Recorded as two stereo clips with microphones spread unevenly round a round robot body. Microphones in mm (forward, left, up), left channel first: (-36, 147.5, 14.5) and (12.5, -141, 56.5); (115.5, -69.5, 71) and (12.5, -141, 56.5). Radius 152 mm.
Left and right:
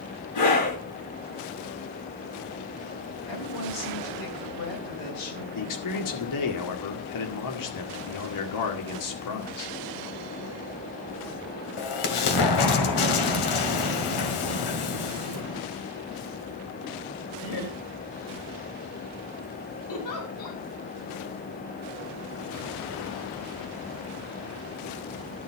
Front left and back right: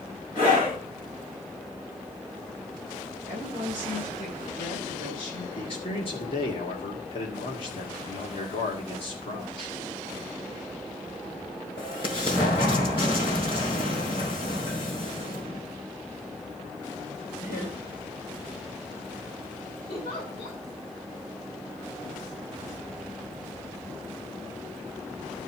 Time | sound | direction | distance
0.3 | a scream | 95° left | 10 m
3.3 | a woman speaking | 95° left | 9 m
5.5 | a man speaking | 95° left | 2.0 m
11.8 | an explosion | 105° left | 1.9 m
17.4 | laughter | 70° left | 3 m
19.9 | a giggle | 105° left | 3.5 m